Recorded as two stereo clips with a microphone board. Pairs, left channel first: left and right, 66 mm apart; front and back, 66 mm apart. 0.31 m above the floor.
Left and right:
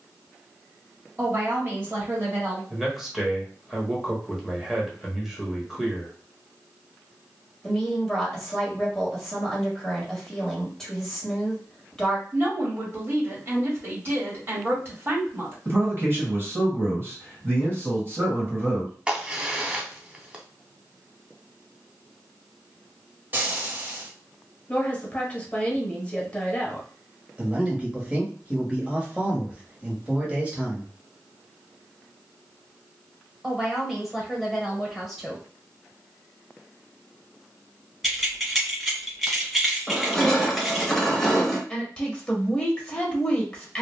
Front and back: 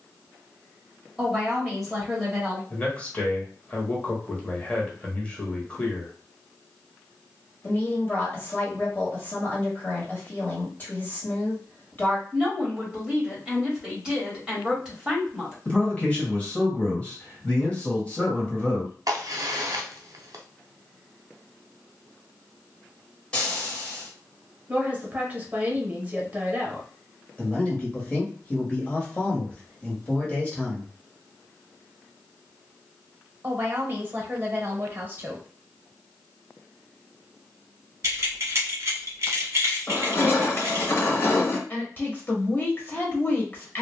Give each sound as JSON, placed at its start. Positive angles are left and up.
{"t": 1.2, "sound": "a woman speaking", "azimuth_deg": -100, "distance_m": 1.1}
{"t": 2.7, "sound": "a man speaking", "azimuth_deg": -15, "distance_m": 0.9}
{"t": 7.6, "sound": "a woman speaking", "azimuth_deg": 10, "distance_m": 1.2}
{"t": 12.3, "sound": "a woman speaking", "azimuth_deg": -110, "distance_m": 1.4}
{"t": 15.7, "sound": "a man speaking", "azimuth_deg": -60, "distance_m": 1.6}
{"t": 19.1, "sound": "a crack", "azimuth_deg": -165, "distance_m": 0.6}
{"t": 23.3, "sound": "frying", "azimuth_deg": -60, "distance_m": 1.1}
{"t": 24.7, "sound": "a woman speaking", "azimuth_deg": 140, "distance_m": 0.9}
{"t": 27.4, "sound": "a man speaking", "azimuth_deg": -40, "distance_m": 1.0}
{"t": 33.4, "sound": "a woman speaking", "azimuth_deg": -170, "distance_m": 1.0}
{"t": 38.0, "sound": "keys jangling", "azimuth_deg": -170, "distance_m": 1.1}
{"t": 39.9, "sound": "crushing", "azimuth_deg": 10, "distance_m": 0.8}
{"t": 41.7, "sound": "a woman speaking", "azimuth_deg": 25, "distance_m": 1.0}